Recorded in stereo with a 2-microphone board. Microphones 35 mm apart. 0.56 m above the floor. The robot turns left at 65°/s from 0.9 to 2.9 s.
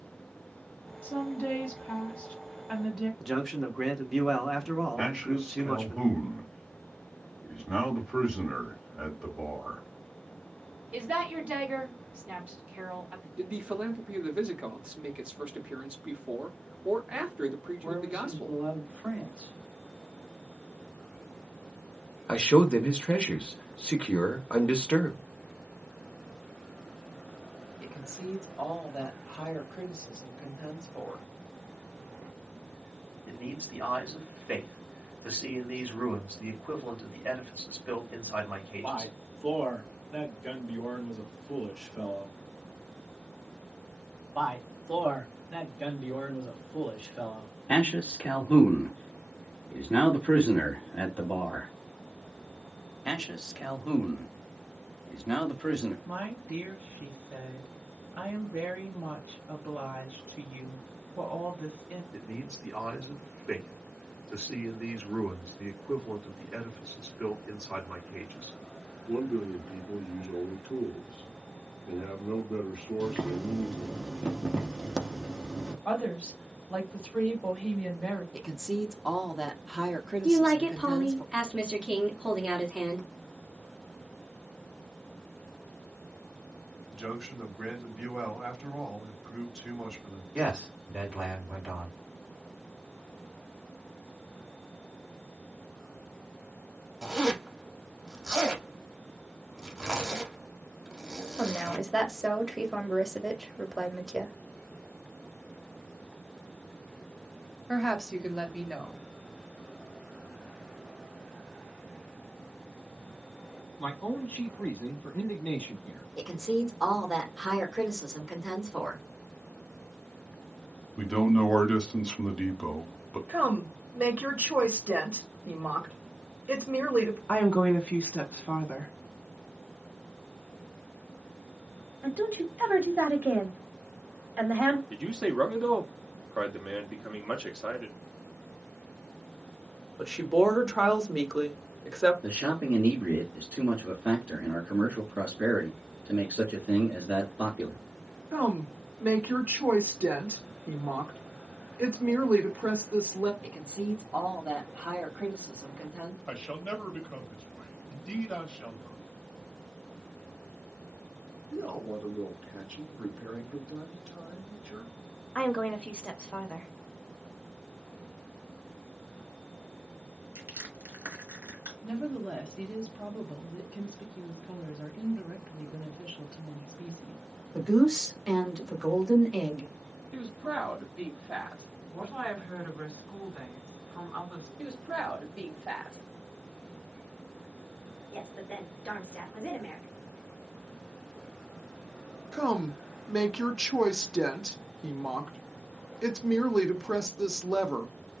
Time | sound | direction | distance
1.0 | a woman speaking | 110° left | 1.8 m
3.2 | a man speaking | 5° left (ahead or behind) | 0.8 m
5.0 | a man speaking | 20° right (ahead or behind) | 1.7 m
10.9 | a woman speaking | 40° right (ahead or behind) | 1.6 m
13.4 | a man speaking | 30° right (ahead or behind) | 0.7 m
17.8 | a man speaking | 30° right (ahead or behind) | 2 m
22.3 | a man speaking | 25° left (ahead or behind) | 0.7 m
27.8 | a woman speaking | 20° right (ahead or behind) | 1.7 m
33.3 | a man speaking | 40° right (ahead or behind) | 1.4 m
38.8 | a man speaking | 5° left (ahead or behind) | 1.1 m
44.4 | a man speaking | 25° right (ahead or behind) | 1.3 m
47.7 | a man speaking | 25° left (ahead or behind) | 0.9 m
53.0 | a man speaking | 20° left (ahead or behind) | 0.7 m
56.0 | a woman speaking | 55° right (ahead or behind) | 2 m
62.1 | a man speaking | 10° right (ahead or behind) | 2 m
69.1 | a man speaking | 5° right (ahead or behind) | 1.3 m
73.0 | boiling | 10° right (ahead or behind) | 0.7 m
75.8 | a woman speaking | 20° left (ahead or behind) | 1.6 m
78.3 | a woman speaking | 5° right (ahead or behind) | 0.7 m
80.2 | a woman speaking | 20° right (ahead or behind) | 1.6 m
86.9 | a man speaking | 5° right (ahead or behind) | 1.6 m
90.3 | a man speaking | 15° right (ahead or behind) | 2 m
97.0 | a zipper | 15° right (ahead or behind) | 0.9 m
101.4 | a woman speaking | 5° left (ahead or behind) | 0.8 m
107.7 | a woman speaking | 15° left (ahead or behind) | 0.7 m
113.8 | a man speaking | 40° left (ahead or behind) | 0.8 m
116.2 | a woman speaking | 10° right (ahead or behind) | 1.5 m
121.0 | a man speaking | 20° left (ahead or behind) | 0.6 m
123.3 | a woman speaking | 45° right (ahead or behind) | 1.4 m
127.3 | a woman speaking | 35° left (ahead or behind) | 1.1 m
132.0 | a woman speaking | 45° right (ahead or behind) | 1.4 m
134.9 | a man speaking | 25° right (ahead or behind) | 0.7 m
140.0 | a woman speaking | centre (ahead or behind) | 0.7 m
142.2 | a man speaking | 45° right (ahead or behind) | 1.6 m
148.3 | a woman speaking | 45° right (ahead or behind) | 1.2 m
153.4 | a woman speaking | 40° right (ahead or behind) | 1.4 m
156.3 | a man speaking | 20° left (ahead or behind) | 1.1 m
161.5 | a man speaking | 20° right (ahead or behind) | 1.4 m
165.3 | a woman speaking | 30° left (ahead or behind) | 0.7 m
170.3 | crushing | 70° right (ahead or behind) | 1.1 m
171.8 | a woman speaking | 30° right (ahead or behind) | 1.3 m
177.5 | a woman speaking | 10° right (ahead or behind) | 0.9 m
180.1 | a woman speaking | 25° right (ahead or behind) | 1.2 m
181.9 | a woman speaking | 25° right (ahead or behind) | 2 m
184.6 | a woman speaking | 20° right (ahead or behind) | 1.6 m
188.1 | a woman speaking | 35° left (ahead or behind) | 1.7 m
192.3 | a woman speaking | 15° left (ahead or behind) | 0.6 m